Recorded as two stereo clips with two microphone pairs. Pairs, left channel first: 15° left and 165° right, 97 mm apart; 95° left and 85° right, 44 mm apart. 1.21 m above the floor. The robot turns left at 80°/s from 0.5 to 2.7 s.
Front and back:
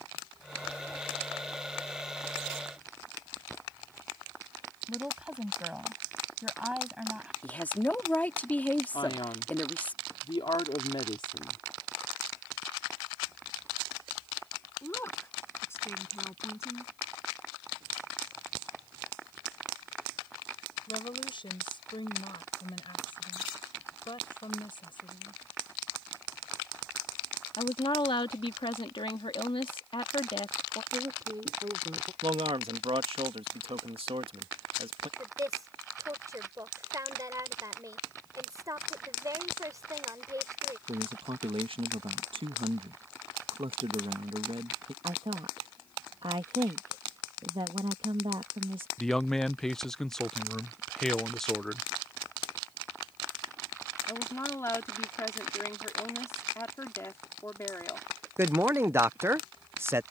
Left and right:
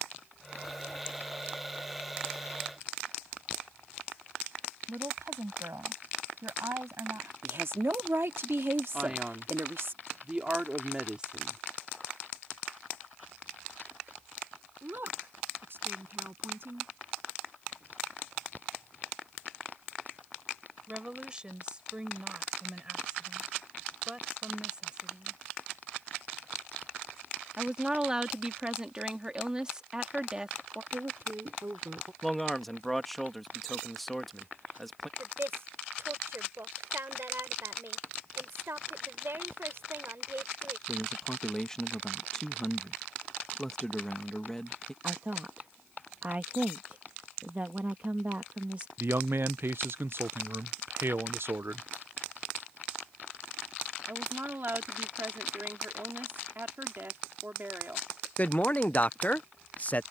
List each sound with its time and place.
4.9 s a woman speaking: 85° right
7.4 s a woman speaking: 60° right
8.9 s a man speaking: 15° right
14.8 s a woman speaking: 50° right
20.9 s a woman speaking: 15° right
27.6 s a woman speaking: 15° right
30.9 s a woman speaking: 115° right
32.2 s a man speaking: 175° right
35.2 s a woman speaking: 110° right
40.9 s a man speaking: 175° left
45.0 s a woman speaking: 135° right
49.0 s a man speaking: 70° right
54.1 s a woman speaking: 45° right
58.4 s a man speaking: 140° left